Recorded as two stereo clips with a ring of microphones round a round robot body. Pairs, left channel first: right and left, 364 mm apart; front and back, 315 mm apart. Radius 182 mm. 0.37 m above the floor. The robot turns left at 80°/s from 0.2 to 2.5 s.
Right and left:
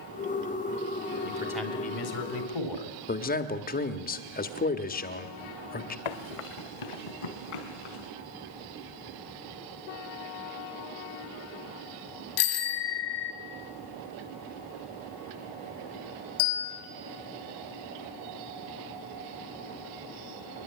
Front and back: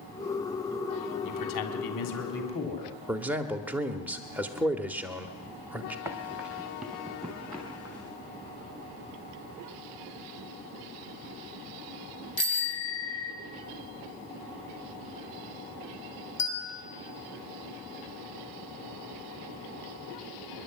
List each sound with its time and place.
1.2 s a man speaking: 25° left, 3.5 m; by 2.9 s 75° right, 3.5 m
3.1 s a man speaking: 100° right, 1.3 m
6.0 s running footsteps: 95° right, 1.8 m; by 8.1 s 85° right, 4.5 m
12.4 s a bicycle bell: 70° right, 2 m
16.4 s a bell: 60° right, 3.5 m